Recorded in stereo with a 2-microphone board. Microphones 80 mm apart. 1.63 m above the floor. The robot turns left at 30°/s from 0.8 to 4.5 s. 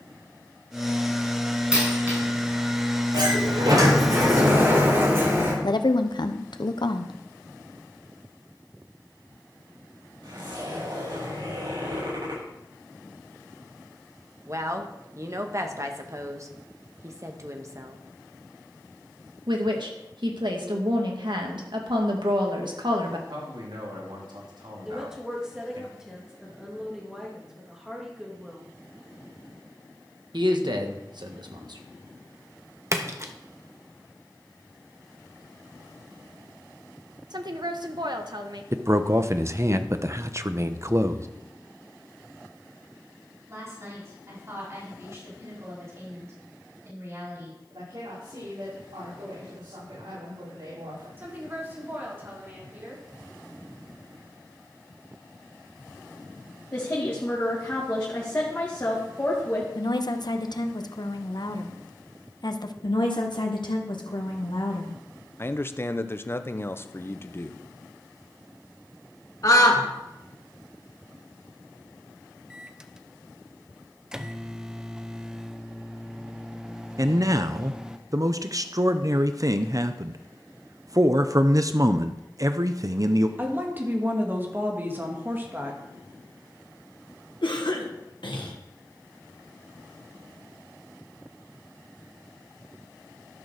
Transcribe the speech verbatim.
Let everyone come to look on. Well, you know best, I suppose, he said to himself. With which he placed a warning hand upon the brawler's collarbone. Probably know what I want to talk to Tom about. They went to work setting up tents and unloading wagons with a hearty goodwill. He is dead, said this monster. Something to roast and boil, Ptolemy. It broke off in his hand, but the hatch remained closed. Last night, I thought I had reached the pinnacle of attainment. In reality, I cannot see that on going to the sunken island for the day or something to roast and boil, Ptolemy, I fear. This hideous murder accomplished, I set myself forthwith. The noise outside the tent was growing louder. As the, the noise outside the tent was growing louder. I understand that there's nothing else for you to do. Ah! And now, the most extraordinary thing happened. For, from this moment, everything in the... I'd like to be one of those bobbies on horseback.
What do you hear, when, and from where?
1.7 s a dropped coin: 10° right (ahead or behind), 6.5 m; by 2.2 s 25° right (ahead or behind), 6.5 m
3.1 s a sliding door: 100° right, 3 m; by 5.5 s 145° right, 3 m
5.6 s a woman speaking: 75° left (ahead or behind), 0.8 m
10.2 s a zipper: 75° right (ahead or behind), 6.5 m
14.5 s a woman speaking: 40° right (ahead or behind), 1.3 m
19.5 s a woman speaking: 85° right, 2 m
23.3 s a man speaking: 75° right (ahead or behind), 3 m
24.9 s a woman speaking: 10° right (ahead or behind), 3 m
30.3 s a man speaking: 70° right (ahead or behind), 1.7 m
32.9 s a splash: 40° right (ahead or behind), 1.1 m
37.3 s a woman speaking: 65° right (ahead or behind), 1.3 m
38.7 s a man speaking: 40° right (ahead or behind), 0.7 m
43.5 s a woman speaking: 40° right (ahead or behind), 5 m
47.7 s a woman speaking: 90° right, 4.5 m
51.2 s a woman speaking: 30° right (ahead or behind), 4 m
56.7 s a woman speaking: 25° left (ahead or behind), 2.5 m
59.8 s a woman speaking: 65° left (ahead or behind), 1.0 m
62.8 s a woman speaking: 75° left (ahead or behind), 1.2 m
65.4 s a man speaking: 30° left (ahead or behind), 0.7 m
69.4 s a scream: 50° left (ahead or behind), 2 m
72.5 s a microwave: 10° right (ahead or behind), 0.7 m
77.0 s a man speaking: 50° right (ahead or behind), 0.5 m
83.4 s a woman speaking: 30° right (ahead or behind), 2 m
87.4 s a cough: 85° left, 1.4 m